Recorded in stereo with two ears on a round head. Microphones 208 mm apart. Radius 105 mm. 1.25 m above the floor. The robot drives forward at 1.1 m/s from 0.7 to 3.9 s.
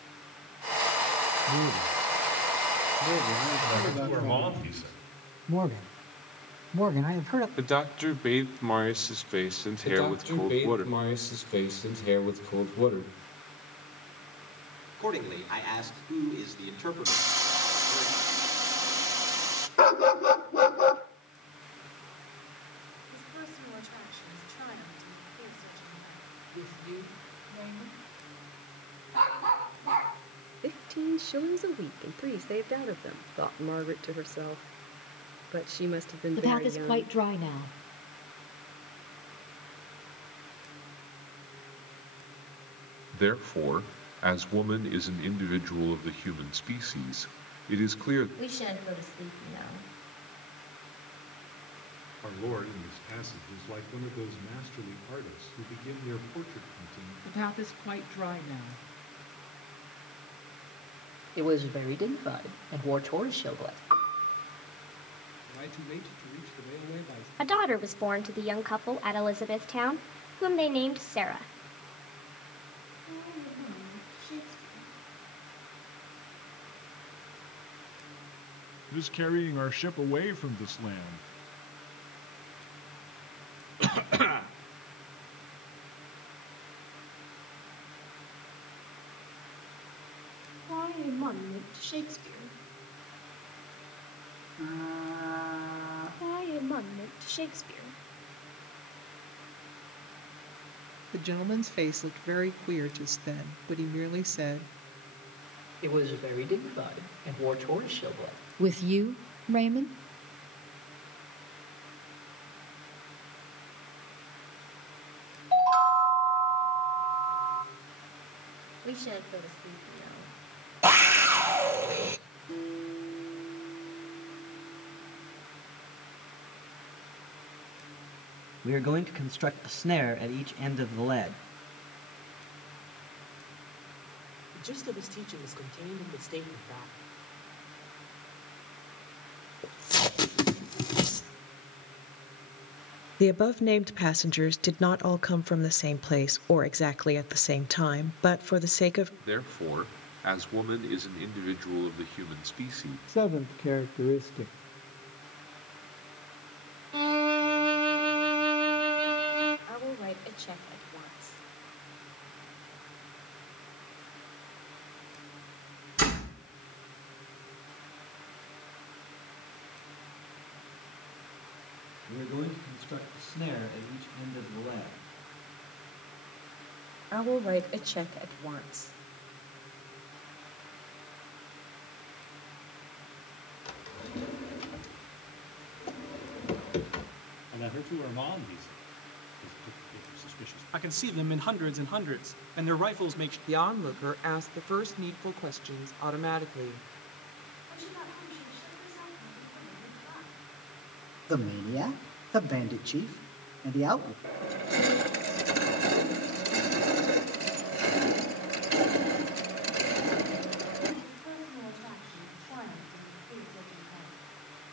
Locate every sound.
1.5 s a man speaking: 55° right (ahead or behind), 0.7 m; by 4.6 s 15° right (ahead or behind), 2.5 m
3.6 s a man speaking: 55° right (ahead or behind), 8 m
5.5 s a man speaking: 15° right (ahead or behind), 0.8 m
7.6 s a man speaking: 5° right (ahead or behind), 1.2 m
9.8 s a man speaking: 50° left (ahead or behind), 4.5 m
15.0 s a man speaking: 45° right (ahead or behind), 8 m
17.1 s a hiss: 15° right (ahead or behind), 1.0 m
19.8 s a dog barking: 35° left (ahead or behind), 0.8 m
23.1 s a woman speaking: 55° right (ahead or behind), 7 m
26.5 s a woman speaking: 30° right (ahead or behind), 6.5 m
29.1 s a dog barking: 55° right (ahead or behind), 10 m
30.6 s a woman speaking: 40° right (ahead or behind), 0.7 m
36.4 s a woman speaking: 55° left (ahead or behind), 2 m
43.1 s a man speaking: 45° right (ahead or behind), 0.9 m
48.4 s a woman speaking: 30° left (ahead or behind), 4.5 m
52.2 s a man speaking: 5° left (ahead or behind), 4 m
57.2 s a woman speaking: 55° left (ahead or behind), 1.8 m
61.4 s a man speaking: 15° right (ahead or behind), 1.7 m
63.9 s a piano: 20° right (ahead or behind), 6 m
65.5 s a man speaking: 45° left (ahead or behind), 3.5 m
67.4 s a woman speaking: 5° right (ahead or behind), 1.4 m
73.1 s a woman speaking: 40° left (ahead or behind), 10 m
78.9 s a man speaking: 65° left (ahead or behind), 0.6 m
83.8 s a cough: 60° right (ahead or behind), 1.4 m
90.7 s a woman speaking: 25° right (ahead or behind), 10 m
94.6 s frying: 45° right (ahead or behind), 8.5 m
96.2 s a woman speaking: 35° left (ahead or behind), 1.1 m
101.1 s a woman speaking: 45° right (ahead or behind), 0.7 m
105.8 s a man speaking: 35° right (ahead or behind), 3.5 m
108.6 s a woman speaking: 30° right (ahead or behind), 0.7 m
115.5 s a chime: 65° right (ahead or behind), 2.5 m
118.8 s a woman speaking: 60° right (ahead or behind), 4.5 m
120.8 s a scream: 10° right (ahead or behind), 0.6 m
122.5 s a guitar: 25° right (ahead or behind), 5.5 m
128.6 s a man speaking: 30° right (ahead or behind), 1.0 m
134.5 s a woman speaking: 5° right (ahead or behind), 4 m
139.6 s tape being pulled: 20° left (ahead or behind), 1.0 m
143.2 s a woman speaking: 45° left (ahead or behind), 0.5 m
149.2 s a man speaking: 55° right (ahead or behind), 1.1 m
153.1 s a man speaking: 25° left (ahead or behind), 0.6 m
156.9 s a violin: 20° right (ahead or behind), 1.2 m
159.7 s a woman speaking: 25° left (ahead or behind), 3 m
166.0 s a door slam: 45° right (ahead or behind), 6.5 m
172.1 s a man speaking: 45° left (ahead or behind), 9 m
177.1 s a woman speaking: 15° right (ahead or behind), 1.8 m
183.7 s a drawer: 25° left (ahead or behind), 0.9 m
187.5 s a man speaking: 50° left (ahead or behind), 4 m
190.7 s a man speaking: 65° right (ahead or behind), 1.0 m
193.5 s a woman speaking: 55° right (ahead or behind), 1.0 m
197.7 s a woman speaking: 10° left (ahead or behind), 10 m
201.3 s a man speaking: 20° right (ahead or behind), 3 m
204.2 s crushing: 65° right (ahead or behind), 5.5 m
211.0 s a woman speaking: centre (ahead or behind), 8 m